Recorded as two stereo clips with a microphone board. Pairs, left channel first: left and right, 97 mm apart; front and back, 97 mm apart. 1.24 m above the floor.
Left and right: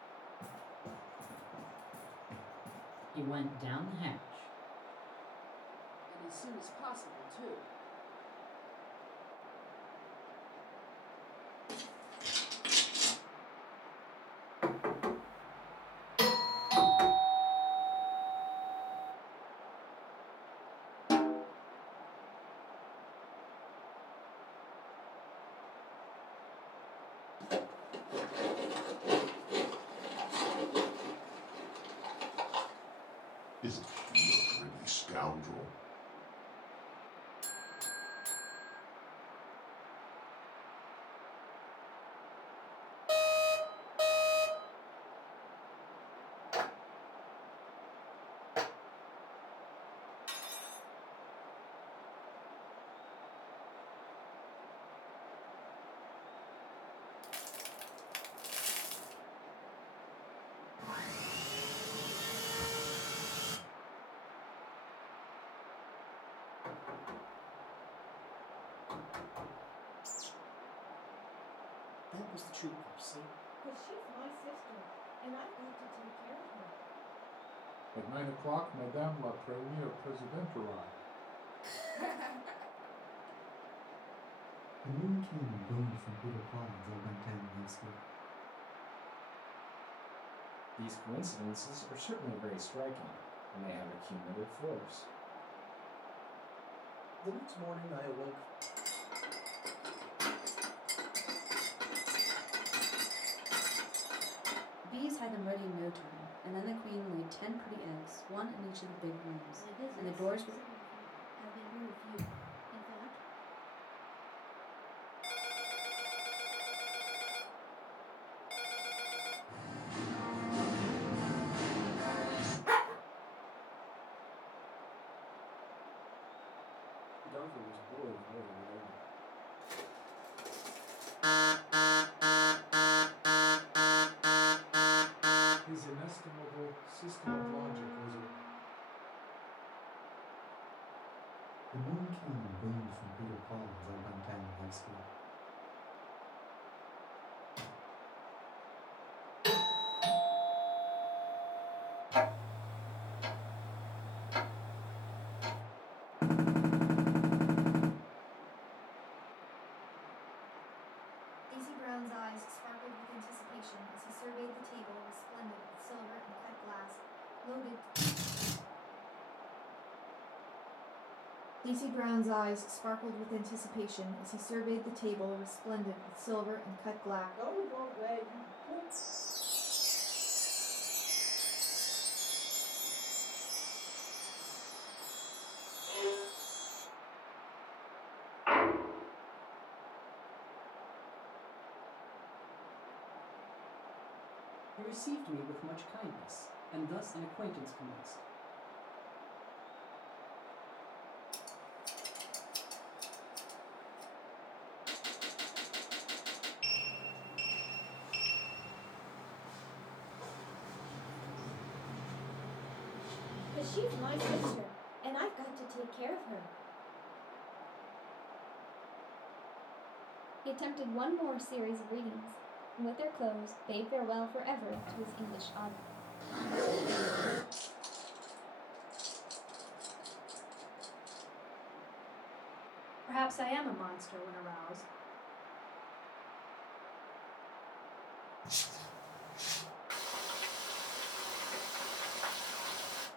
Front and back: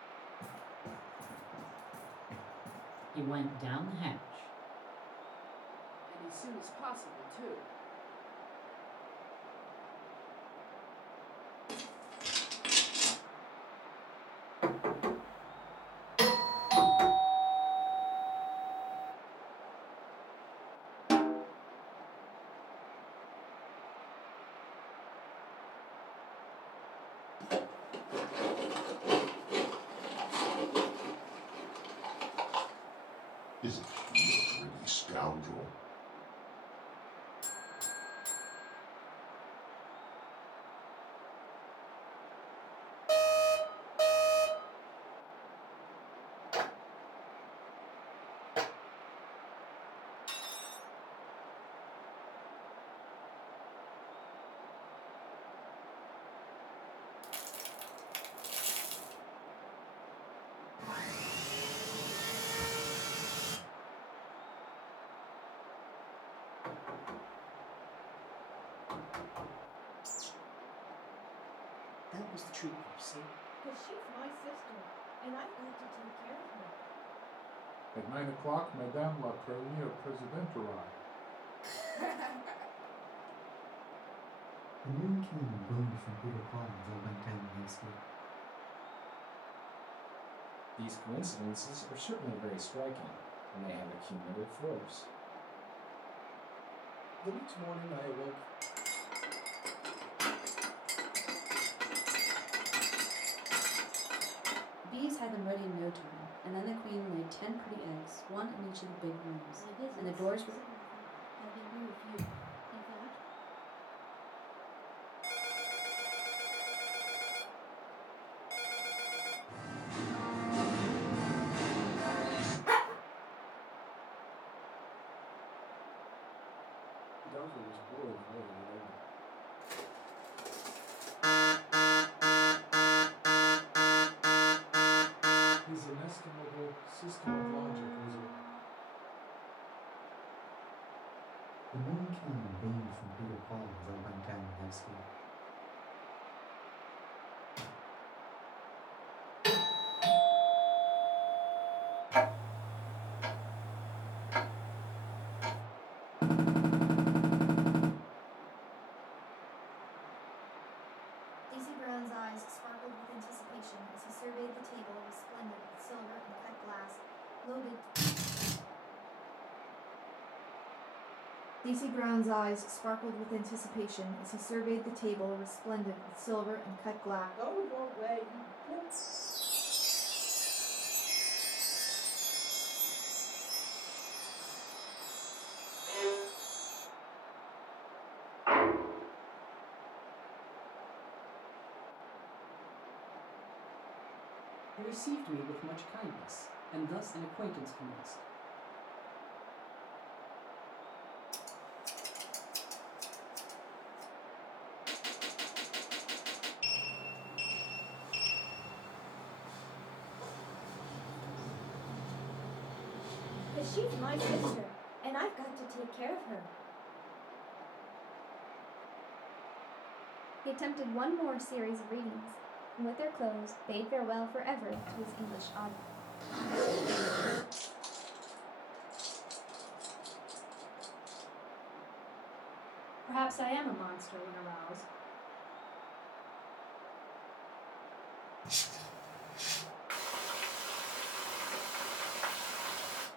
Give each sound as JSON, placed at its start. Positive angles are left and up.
{"t": 0.4, "sound": "footsteps", "azimuth_deg": -20, "distance_m": 1.5}
{"t": 3.1, "sound": "a man speaking", "azimuth_deg": -95, "distance_m": 1.6}
{"t": 6.1, "sound": "a woman speaking", "azimuth_deg": 105, "distance_m": 0.7}
{"t": 11.7, "sound": "a rattle", "azimuth_deg": -80, "distance_m": 1.2}
{"t": 14.6, "sound": "knocking", "azimuth_deg": -160, "distance_m": 0.9}
{"t": 16.2, "sound": "a doorbell", "azimuth_deg": -100, "distance_m": 1.7}
{"t": 21.1, "sound": "a snare drum", "azimuth_deg": 85, "distance_m": 0.7}
{"t": 27.4, "sound": "dishes clattering", "azimuth_deg": -85, "distance_m": 1.8}
{"t": 33.6, "sound": "a man speaking", "azimuth_deg": -155, "distance_m": 1.2}
{"t": 37.4, "sound": "a buzzer", "azimuth_deg": 10, "distance_m": 1.4}
{"t": 43.1, "sound": "an alarm", "azimuth_deg": -55, "distance_m": 0.9}
{"t": 46.5, "sound": "a clap", "azimuth_deg": -145, "distance_m": 1.4}
{"t": 50.3, "sound": "cutlery clinking", "azimuth_deg": -15, "distance_m": 1.0}
{"t": 57.2, "sound": "a crack", "azimuth_deg": 175, "distance_m": 0.7}
{"t": 60.8, "sound": "sawing", "azimuth_deg": -135, "distance_m": 0.5}
{"t": 62.6, "sound": "a cupboard door", "azimuth_deg": -10, "distance_m": 1.2}
{"t": 66.6, "sound": "knocking", "azimuth_deg": -90, "distance_m": 1.6}
{"t": 70.0, "sound": "a bird", "azimuth_deg": -145, "distance_m": 1.8}
{"t": 72.1, "sound": "a man speaking", "azimuth_deg": 80, "distance_m": 0.9}
{"t": 73.6, "sound": "a woman speaking", "azimuth_deg": -95, "distance_m": 1.0}
{"t": 78.0, "sound": "a man speaking", "azimuth_deg": -75, "distance_m": 0.6}
{"t": 81.6, "sound": "laughter", "azimuth_deg": -130, "distance_m": 0.9}
{"t": 84.8, "sound": "a man speaking", "azimuth_deg": -80, "distance_m": 1.7}
{"t": 90.8, "sound": "a man speaking", "azimuth_deg": -140, "distance_m": 1.6}
{"t": 97.2, "sound": "a man speaking", "azimuth_deg": -30, "distance_m": 1.0}
{"t": 98.6, "sound": "cutlery clinking", "azimuth_deg": -95, "distance_m": 0.7}
{"t": 104.8, "sound": "a woman speaking", "azimuth_deg": -135, "distance_m": 0.7}
{"t": 109.5, "sound": "a woman speaking", "azimuth_deg": -150, "distance_m": 1.4}
{"t": 112.2, "sound": "a thud", "azimuth_deg": -85, "distance_m": 2.0}
{"t": 115.2, "sound": "a ringtone", "azimuth_deg": 25, "distance_m": 0.5}
{"t": 119.5, "sound": "singing", "azimuth_deg": -90, "distance_m": 1.6}
{"t": 122.7, "sound": "a dog barking", "azimuth_deg": -45, "distance_m": 0.7}
{"t": 127.2, "sound": "a man speaking", "azimuth_deg": -25, "distance_m": 0.8}
{"t": 129.6, "sound": "a crack", "azimuth_deg": -60, "distance_m": 1.1}
{"t": 131.2, "sound": "an alarm", "azimuth_deg": -55, "distance_m": 0.8}
{"t": 135.7, "sound": "a man speaking", "azimuth_deg": 5, "distance_m": 1.2}
{"t": 137.3, "sound": "a piano", "azimuth_deg": -5, "distance_m": 1.3}
{"t": 141.7, "sound": "a man speaking", "azimuth_deg": -80, "distance_m": 1.3}
{"t": 147.6, "sound": "a drawer", "azimuth_deg": -55, "distance_m": 1.2}
{"t": 149.4, "sound": "a doorbell", "azimuth_deg": -85, "distance_m": 1.6}
{"t": 152.1, "sound": "ticking", "azimuth_deg": -110, "distance_m": 0.9}
{"t": 156.2, "sound": "a gunshot", "azimuth_deg": 30, "distance_m": 0.5}
{"t": 161.5, "sound": "a woman speaking", "azimuth_deg": -125, "distance_m": 1.4}
{"t": 167.9, "sound": "a drill", "azimuth_deg": -90, "distance_m": 1.7}
{"t": 171.6, "sound": "a woman speaking", "azimuth_deg": -60, "distance_m": 0.5}
{"t": 177.4, "sound": "a woman speaking", "azimuth_deg": -85, "distance_m": 1.3}
{"t": 178.9, "sound": "a chime", "azimuth_deg": -90, "distance_m": 1.6}
{"t": 185.9, "sound": "a violin", "azimuth_deg": 95, "distance_m": 0.8}
{"t": 188.5, "sound": "a clunk", "azimuth_deg": -170, "distance_m": 0.5}
{"t": 194.8, "sound": "a man speaking", "azimuth_deg": -145, "distance_m": 0.7}
{"t": 201.3, "sound": "scissors", "azimuth_deg": 55, "distance_m": 0.6}
{"t": 204.9, "sound": "a gunshot", "azimuth_deg": -100, "distance_m": 1.6}
{"t": 206.6, "sound": "a sliding door", "azimuth_deg": 10, "distance_m": 1.3}
{"t": 213.5, "sound": "a woman speaking", "azimuth_deg": -70, "distance_m": 1.1}
{"t": 220.4, "sound": "a woman speaking", "azimuth_deg": -115, "distance_m": 0.6}
{"t": 224.7, "sound": "a zipper", "azimuth_deg": -85, "distance_m": 1.1}
{"t": 227.5, "sound": "chewing", "azimuth_deg": -95, "distance_m": 1.7}
{"t": 233.1, "sound": "a woman speaking", "azimuth_deg": 5, "distance_m": 1.1}
{"t": 238.4, "sound": "a whoosh", "azimuth_deg": 95, "distance_m": 1.3}
{"t": 239.9, "sound": "frying", "azimuth_deg": -105, "distance_m": 0.8}